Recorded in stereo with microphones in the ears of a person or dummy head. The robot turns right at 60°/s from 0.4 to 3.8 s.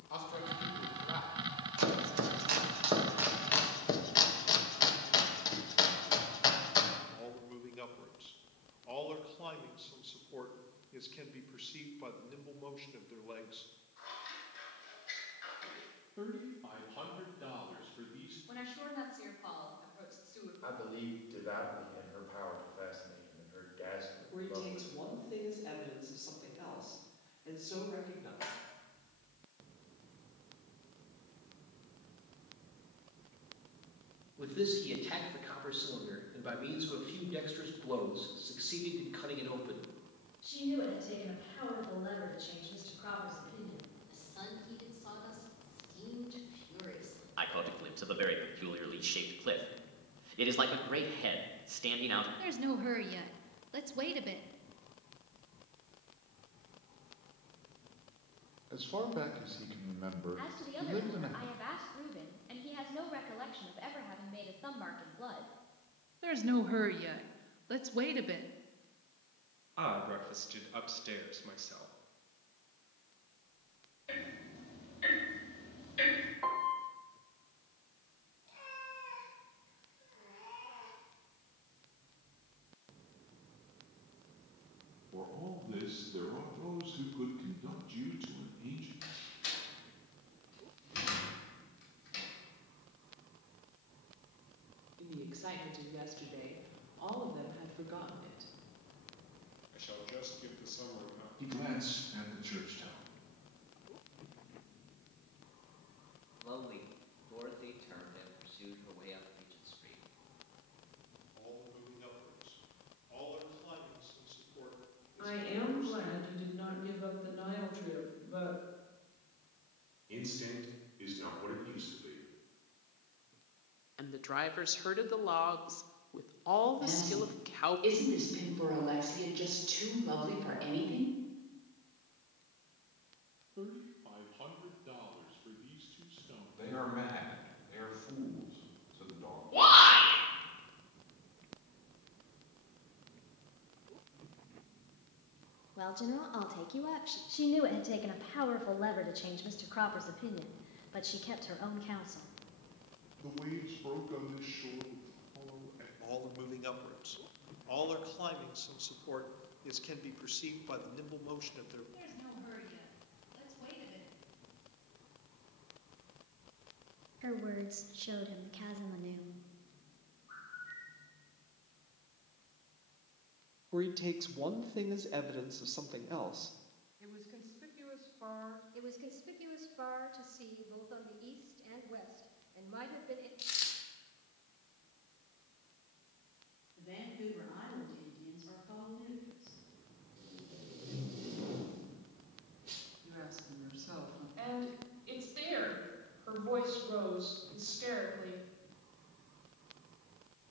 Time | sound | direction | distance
0.1 | a man speaking | 130° left | 2.5 m
1.8 | chopping | 70° right (ahead or behind) | 1.0 m
7.1 | a man speaking | centre (ahead or behind) | 1.3 m
14.0 | scissors | 55° left (ahead or behind) | 2.5 m
16.2 | a man speaking | 5° right (ahead or behind) | 2 m
18.5 | a woman speaking | 45° left (ahead or behind) | 4.5 m
20.6 | a man speaking | 20° left (ahead or behind) | 4.5 m
24.3 | a man speaking | 25° left (ahead or behind) | 4.5 m
28.4 | keys jangling | 15° left (ahead or behind) | 2 m
34.4 | a man speaking | 10° right (ahead or behind) | 2 m
40.4 | a woman speaking | 40° left (ahead or behind) | 5 m
44.1 | a woman speaking | 30° left (ahead or behind) | 5 m
47.4 | a man speaking | 75° right (ahead or behind) | 0.9 m
52.4 | a woman speaking | 55° right (ahead or behind) | 0.7 m
58.7 | a man speaking | 25° right (ahead or behind) | 0.8 m
60.4 | a woman speaking | centre (ahead or behind) | 1.0 m
66.2 | a woman speaking | 45° right (ahead or behind) | 0.5 m
69.8 | a man speaking | 60° right (ahead or behind) | 1.1 m
74.1 | ticking | 35° left (ahead or behind) | 5 m
76.4 | a piano | 5° right (ahead or behind) | 1.4 m
78.4 | a cat meowing | 20° left (ahead or behind) | 4.5 m
85.1 | a man speaking | 30° right (ahead or behind) | 1.3 m
89.0 | a door slam | 60° left (ahead or behind) | 4 m
95.0 | a woman speaking | 75° right (ahead or behind) | 2 m
99.7 | a man speaking | 50° left (ahead or behind) | 1.3 m
101.4 | a man speaking | 25° right (ahead or behind) | 1.8 m
106.4 | a man speaking | 10° left (ahead or behind) | 1.7 m
111.3 | a man speaking | 45° left (ahead or behind) | 4 m
115.2 | a woman speaking | 45° left (ahead or behind) | 5.5 m
120.1 | a man speaking | 40° right (ahead or behind) | 3 m
124.0 | a woman speaking | 60° left (ahead or behind) | 0.6 m
126.8 | a woman speaking | 65° right (ahead or behind) | 3.5 m
133.6 | a man speaking | 40° right (ahead or behind) | 1.0 m
136.6 | a man speaking | 20° left (ahead or behind) | 4.5 m
139.5 | a shout | 50° left (ahead or behind) | 4 m
145.8 | a woman speaking | 55° left (ahead or behind) | 0.5 m
147.3 | a woman speaking | 70° left (ahead or behind) | 0.6 m
153.2 | a man speaking | 20° right (ahead or behind) | 1.3 m
156.0 | a man speaking | 75° left (ahead or behind) | 0.9 m
161.9 | a woman speaking | 70° left (ahead or behind) | 4.5 m
167.2 | a woman speaking | 75° right (ahead or behind) | 0.9 m
170.3 | a bird | 35° left (ahead or behind) | 3.5 m
173.7 | a man speaking | 25° right (ahead or behind) | 0.6 m
177.0 | a woman speaking | 10° right (ahead or behind) | 1.0 m
178.7 | a woman speaking | 70° right (ahead or behind) | 1.1 m
183.4 | a dropped coin | 55° left (ahead or behind) | 1.7 m
186.8 | a woman speaking | 55° left (ahead or behind) | 2.5 m
190.2 | tape being pulled | 50° right (ahead or behind) | 3 m
193.0 | a woman speaking | 75° right (ahead or behind) | 2.0 m
194.4 | a woman speaking | 50° right (ahead or behind) | 2.5 m